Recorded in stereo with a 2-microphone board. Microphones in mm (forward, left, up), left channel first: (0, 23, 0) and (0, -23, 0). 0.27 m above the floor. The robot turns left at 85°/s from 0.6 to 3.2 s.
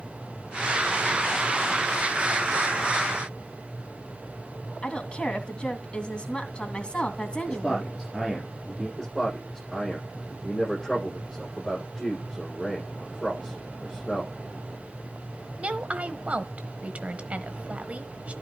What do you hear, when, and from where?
4.8 s a woman speaking: 25° left (ahead or behind), 2.5 m
7.5 s a man speaking: 10° left (ahead or behind), 4.5 m
9.0 s a man speaking: 10° left (ahead or behind), 9 m
15.6 s a woman speaking: 30° right (ahead or behind), 1.1 m